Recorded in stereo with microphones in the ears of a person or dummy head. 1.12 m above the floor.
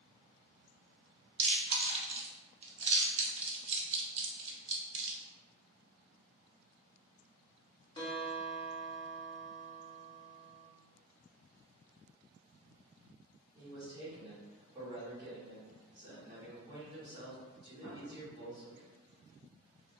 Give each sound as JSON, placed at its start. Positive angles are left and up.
{"t": 1.4, "sound": "chewing", "side_deg": -35, "distance_m": 0.6}
{"t": 8.0, "sound": "a guitar", "side_deg": 20, "distance_m": 0.6}
{"t": 13.6, "sound": "a man speaking", "side_deg": -20, "distance_m": 1.3}
{"t": 17.8, "sound": "a gunshot", "side_deg": -20, "distance_m": 1.5}